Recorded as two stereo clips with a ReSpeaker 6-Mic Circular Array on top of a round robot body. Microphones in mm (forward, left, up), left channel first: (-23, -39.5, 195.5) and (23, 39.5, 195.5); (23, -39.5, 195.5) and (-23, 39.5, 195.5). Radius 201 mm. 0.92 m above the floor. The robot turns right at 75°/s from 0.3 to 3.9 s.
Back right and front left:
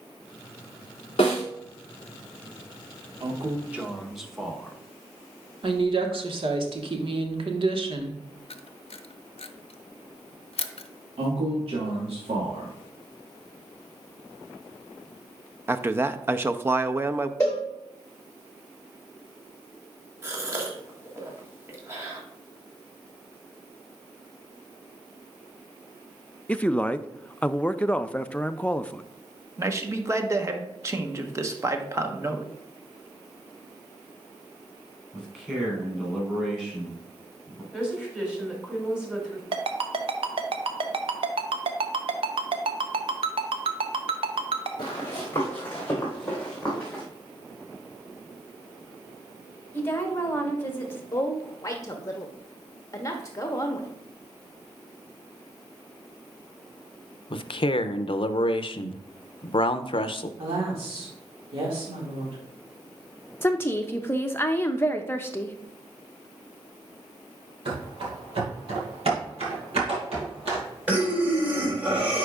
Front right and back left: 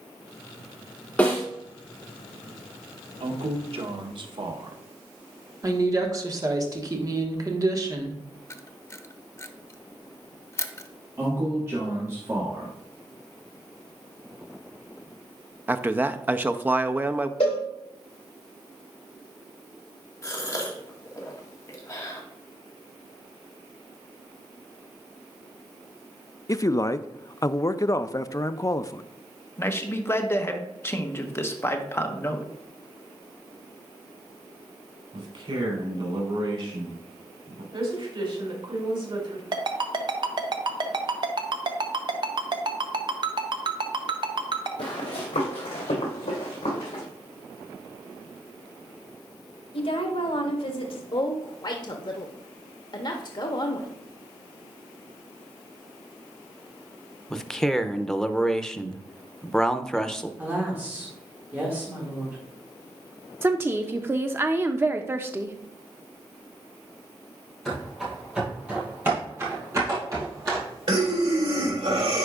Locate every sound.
1.2 s a snare drum: 135° right, 3 m; by 1.5 s 115° right, 3 m
3.2 s a man speaking: 95° left, 1.0 m; by 4.8 s 145° left, 1.0 m
5.6 s a woman speaking: 70° left, 1.5 m
8.5 s a camera shutter: 120° right, 0.6 m
11.2 s a man speaking: 60° left, 1.7 m
15.7 s a man speaking: 80° left, 0.7 m
17.4 s a cowbell: 60° right, 0.7 m
20.2 s a gasp: straight ahead, 1.9 m
26.5 s a man speaking: 55° right, 0.6 m
29.6 s a man speaking: 5° left, 1.2 m
35.1 s a man speaking: 140° left, 4 m
37.7 s a woman speaking: 140° left, 2.5 m
39.5 s a ringtone: 80° left, 0.9 m
44.8 s running footsteps: 70° right, 1.3 m; by 47.0 s 35° right, 2.5 m
49.7 s a woman speaking: 50° right, 1.5 m
51.1 s a woman speaking: 75° right, 1.0 m
57.3 s a man speaking: 145° right, 0.6 m
60.4 s a woman speaking: 50° left, 2 m
63.4 s a woman speaking: straight behind, 0.7 m
67.7 s running footsteps: 30° left, 2 m; by 70.7 s 75° left, 2.5 m
70.9 s breathing: 135° left, 3.5 m